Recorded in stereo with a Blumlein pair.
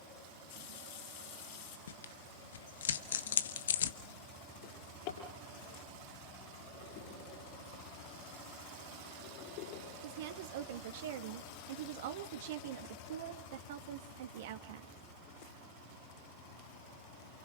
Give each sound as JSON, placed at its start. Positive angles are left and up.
{"t": 0.5, "sound": "a running tap", "azimuth_deg": 50, "distance_m": 6.5}
{"t": 1.9, "sound": "tearing paper", "azimuth_deg": 65, "distance_m": 1.1}
{"t": 4.6, "sound": "a drawer", "azimuth_deg": 45, "distance_m": 7.0}
{"t": 10.0, "sound": "a woman speaking", "azimuth_deg": -55, "distance_m": 1.7}